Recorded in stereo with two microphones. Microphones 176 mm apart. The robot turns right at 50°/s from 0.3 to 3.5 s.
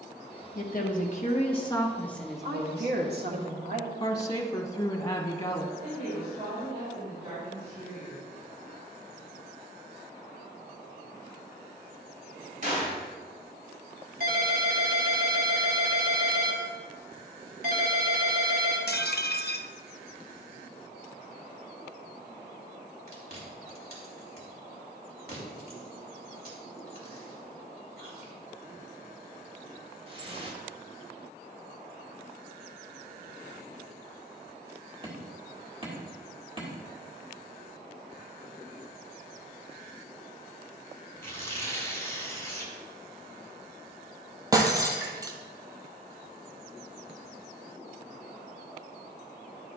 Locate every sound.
0.6 s a woman speaking: 90° left, 1.2 m; by 3.4 s 125° right, 1.2 m
2.4 s a woman speaking: 115° right, 1.4 m; by 3.9 s 60° right, 1.4 m
4.0 s a woman speaking: 20° left (ahead or behind), 1.0 m
5.8 s a woman speaking: 35° right (ahead or behind), 4 m
12.6 s a gunshot: 50° right (ahead or behind), 3.5 m
14.2 s a ringtone: 55° right (ahead or behind), 1.9 m
18.9 s dishes clattering: 65° left (ahead or behind), 0.5 m
23.1 s chewing: 60° right (ahead or behind), 2.5 m
30.1 s dripping: 30° right (ahead or behind), 1.5 m
35.0 s hammering: 30° right (ahead or behind), 1.9 m
41.2 s tearing paper: 15° left (ahead or behind), 2.5 m
44.5 s breaking glass: 20° right (ahead or behind), 1.2 m